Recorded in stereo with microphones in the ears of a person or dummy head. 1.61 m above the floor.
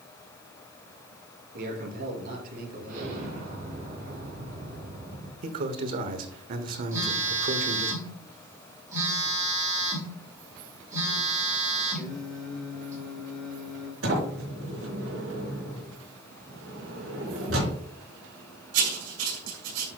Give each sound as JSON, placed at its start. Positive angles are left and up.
{"t": 1.5, "sound": "a man speaking", "side_deg": -55, "distance_m": 5.5}
{"t": 2.9, "sound": "an explosion", "side_deg": -50, "distance_m": 4.5}
{"t": 5.4, "sound": "a man speaking", "side_deg": -50, "distance_m": 1.3}
{"t": 6.9, "sound": "a phone buzzing", "side_deg": -20, "distance_m": 5.0}
{"t": 11.9, "sound": "singing", "side_deg": 0, "distance_m": 2.5}
{"t": 14.0, "sound": "a sliding door", "side_deg": -85, "distance_m": 4.0}
{"t": 18.7, "sound": "writing", "side_deg": -65, "distance_m": 2.5}